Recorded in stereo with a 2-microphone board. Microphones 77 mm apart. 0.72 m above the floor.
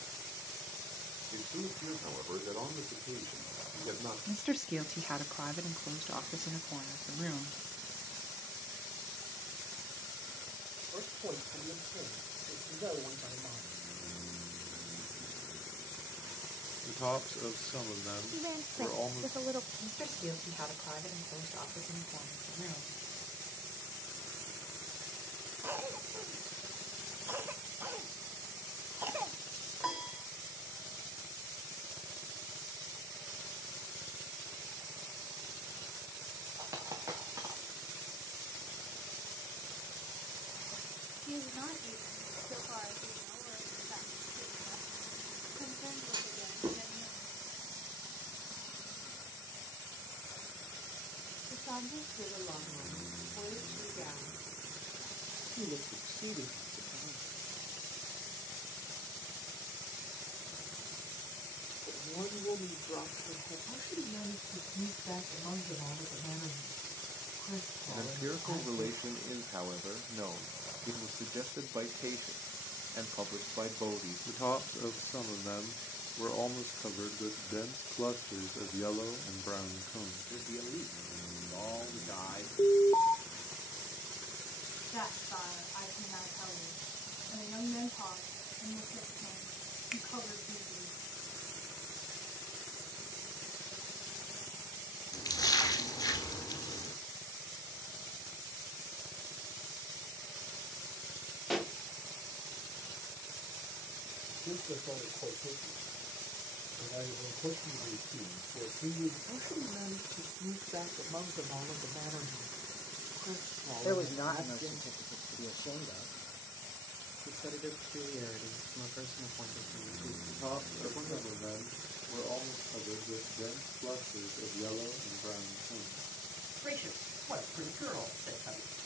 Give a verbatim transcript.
It soon appeared, however, that on this occasion he had not... Mister Skeelty had a private enclosed office in a corner of the room. First point to be obtained is to know one's own mind. The tops of some of them he ran were almost... with a little... Mister Skeelty had a private enclosed office in a corner of the room. He is not even, so far as we know or expect to accept, concerned with the game genuinely. The family stood a long moment before the two began. He looked exceedingly surprised. But one woman dropped her head. How should he manage to sneak back among them all with a manner crestfallen? An empirical relation is, however, known. It was suggested by Tatius and published by Bode. The tops of some of them were almost covered with dense clusters of yellow and brown cones. The elite, with all the guides. That, sire, I can now tell you. And the young men paused and looked at the king, who colored deeply. At first I thought it quite hopeless, but I have unquestionably seen for a single... How should he manage to sneak back among them all in the manner crestfallen? There was not enough certificates to be ashamed of. He studied their peculiarities from a personal point of view, too. The tops of some of them were almost covered with dense clusters of yellow and brown cones. Gracious, what a pretty girl, said Cubby.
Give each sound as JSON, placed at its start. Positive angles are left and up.
{"t": 1.3, "sound": "a man speaking", "side_deg": -70, "distance_m": 2.0}
{"t": 4.3, "sound": "a woman speaking", "side_deg": -5, "distance_m": 0.9}
{"t": 10.9, "sound": "a man speaking", "side_deg": -50, "distance_m": 2.5}
{"t": 16.9, "sound": "a man speaking", "side_deg": 10, "distance_m": 1.1}
{"t": 18.3, "sound": "a woman speaking", "side_deg": -40, "distance_m": 0.5}
{"t": 19.8, "sound": "a woman speaking", "side_deg": 0, "distance_m": 3.0}
{"t": 25.6, "sound": "a cough", "side_deg": -30, "distance_m": 0.8}
{"t": 29.8, "sound": "a piano", "side_deg": -10, "distance_m": 1.8}
{"t": 36.6, "sound": "a dropped coin", "side_deg": -45, "distance_m": 3.0}
{"t": 41.3, "sound": "a woman speaking", "side_deg": -20, "distance_m": 2.5}
{"t": 46.1, "sound": "a clunk", "side_deg": -70, "distance_m": 1.9}
{"t": 51.5, "sound": "a woman speaking", "side_deg": 20, "distance_m": 5.5}
{"t": 55.6, "sound": "a woman speaking", "side_deg": -60, "distance_m": 1.9}
{"t": 61.9, "sound": "a woman speaking", "side_deg": 60, "distance_m": 1.4}
{"t": 63.7, "sound": "a woman speaking", "side_deg": 50, "distance_m": 5.0}
{"t": 67.9, "sound": "a man speaking", "side_deg": -45, "distance_m": 1.1}
{"t": 74.2, "sound": "a man speaking", "side_deg": 30, "distance_m": 0.7}
{"t": 80.3, "sound": "a man speaking", "side_deg": 35, "distance_m": 1.7}
{"t": 82.6, "sound": "an alarm", "side_deg": 55, "distance_m": 0.7}
{"t": 84.9, "sound": "a woman speaking", "side_deg": 25, "distance_m": 6.0}
{"t": 89.9, "sound": "a finger snap", "side_deg": -5, "distance_m": 1.5}
{"t": 95.1, "sound": "a splash", "side_deg": 55, "distance_m": 1.7}
{"t": 101.5, "sound": "a pop", "side_deg": 0, "distance_m": 1.6}
{"t": 104.3, "sound": "a man speaking", "side_deg": -30, "distance_m": 3.5}
{"t": 109.3, "sound": "a woman speaking", "side_deg": -50, "distance_m": 1.9}
{"t": 113.8, "sound": "a man speaking", "side_deg": 60, "distance_m": 0.9}
{"t": 117.2, "sound": "a man speaking", "side_deg": -10, "distance_m": 1.3}
{"t": 120.3, "sound": "a man speaking", "side_deg": 10, "distance_m": 1.8}
{"t": 126.6, "sound": "a man speaking", "side_deg": -35, "distance_m": 3.5}